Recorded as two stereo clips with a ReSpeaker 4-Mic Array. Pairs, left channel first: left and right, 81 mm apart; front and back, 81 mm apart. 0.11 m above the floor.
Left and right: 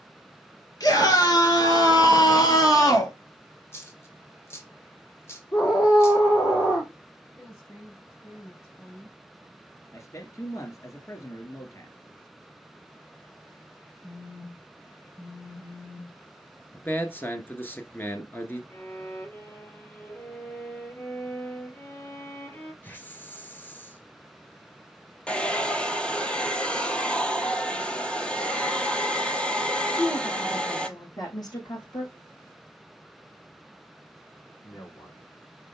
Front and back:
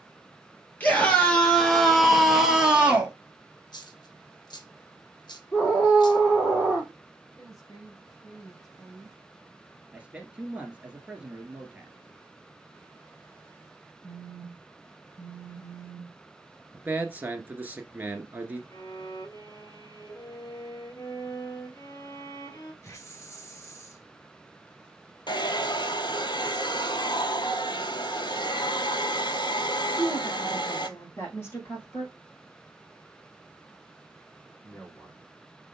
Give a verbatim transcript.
Go! I spent two months as a prisoner in Motan. A bad sign for the sick man are the... That, Mister Cuthbert? No one.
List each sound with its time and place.
0.8 s a scream: 65° left, 2.5 m; by 3.1 s 115° left, 2 m
3.7 s a dropped coin: 30° left, 1.5 m
5.5 s a scream: 50° left, 4.5 m
7.4 s a woman speaking: 40° left, 4.5 m
9.9 s a man speaking: 110° left, 1.7 m
14.0 s a phone buzzing: 140° left, 1.6 m
16.7 s a man speaking: 130° left, 1.3 m
18.7 s a violin: 35° left, 1.5 m
22.8 s a hiss: 35° left, 1.6 m
25.3 s a hair dryer: 15° left, 0.6 m
29.9 s a woman speaking: 55° left, 4.5 m
34.6 s a man speaking: 60° left, 3.5 m